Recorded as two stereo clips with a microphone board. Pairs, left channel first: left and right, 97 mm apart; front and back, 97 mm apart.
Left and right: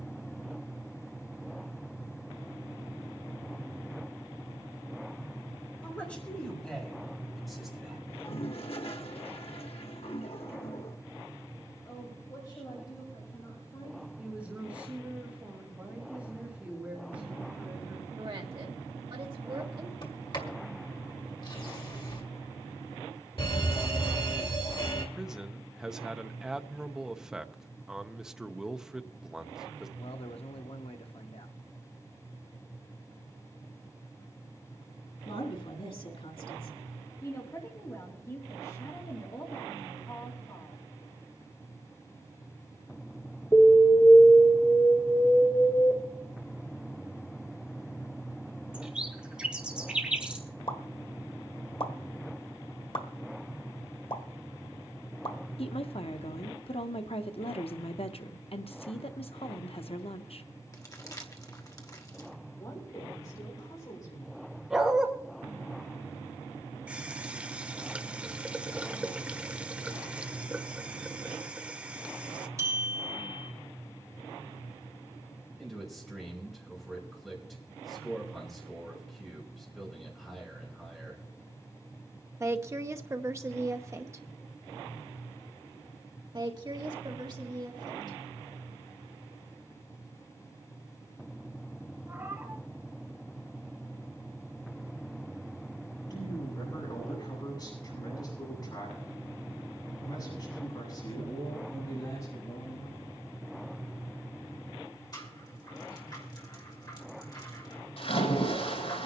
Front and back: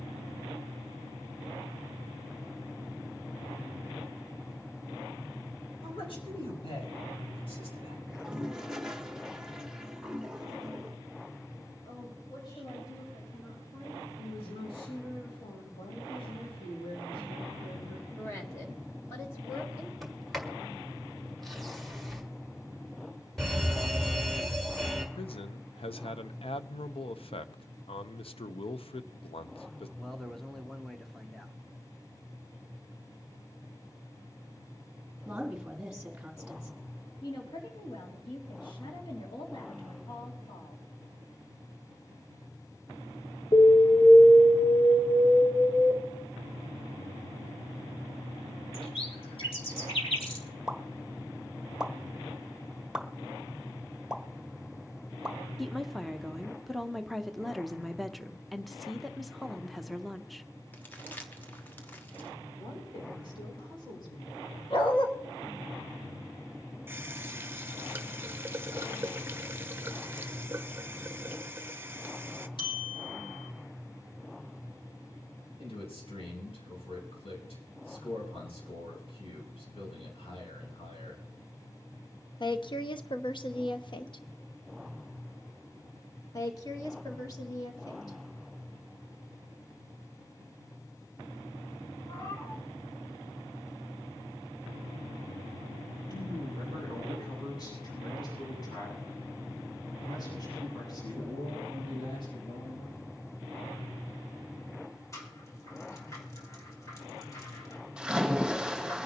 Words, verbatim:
How much do you pay? insisted Anne. Oh, what shall I do if I cannot find it? He was no sooner found by his nephew where his treasure. Granted, but it's working. Prison has had an admirable effect on Mister Wilfrid Blunt. Well, there was only one way to find out. Long before this, said Constance. You know perfectly well that you can shut up in your old house and call Paul. Keep my fire going, put all my private letters in my bedroom, and see that Miss Holland has her lunch. One thing still puzzles me. Into it streamed, over it clicked, score upon score of cubes, building it higher and higher. By a curious perversity of fate. By a curious perversity of fate. Do you remember Elder Cover's tremendous little track? Am I supposed to keep our seal? The war only lasted long.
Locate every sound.
5.8 s a man speaking: 20° left, 5.5 m; by 8.0 s 5° right, 5 m
8.1 s a toilet flushing: 95° left, 1.0 m
11.8 s a woman speaking: 40° left, 7.5 m
14.2 s a woman speaking: 15° right, 3 m
18.1 s a woman speaking: 60° right, 1.4 m
20.0 s a sliding door: 90° left, 2.0 m
23.4 s a fire alarm: 85° left, 1.9 m
25.1 s a man speaking: 5° right, 0.7 m
30.0 s a man speaking: 85° left, 0.8 m
35.2 s a woman speaking: 100° left, 3 m
37.2 s a woman speaking: 35° left, 2.5 m
43.5 s an alarm: 20° left, 1.6 m
48.7 s a bird: 10° right, 2.5 m
50.7 s a pop: 100° left, 1.3 m
55.6 s a woman speaking: 90° left, 0.7 m
60.7 s crumpling: 60° left, 1.3 m
62.6 s a woman speaking: 40° left, 5.5 m
64.7 s a dog barking: 5° right, 2 m
66.9 s a running tap: 150° right, 0.7 m
72.6 s a bell: 35° right, 4 m
75.6 s a man speaking: 5° left, 6.5 m
82.4 s a woman speaking: 30° right, 0.9 m
86.3 s a woman speaking: 50° right, 1.9 m
92.1 s a cat meowing: 25° right, 2.5 m
96.1 s a man speaking: 45° left, 8 m
101.0 s a man speaking: 35° left, 9 m
105.1 s a rattle: 50° left, 2.5 m
108.0 s a splash: 100° left, 5.5 m